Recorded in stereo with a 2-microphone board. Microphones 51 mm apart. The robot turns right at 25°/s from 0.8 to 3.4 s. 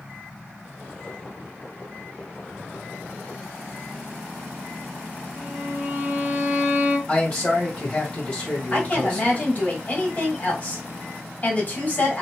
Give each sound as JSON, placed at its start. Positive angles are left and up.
{"t": 5.4, "sound": "a violin", "side_deg": -10, "distance_m": 1.9}
{"t": 7.1, "sound": "a man speaking", "side_deg": 25, "distance_m": 1.8}
{"t": 8.7, "sound": "a woman speaking", "side_deg": 35, "distance_m": 1.2}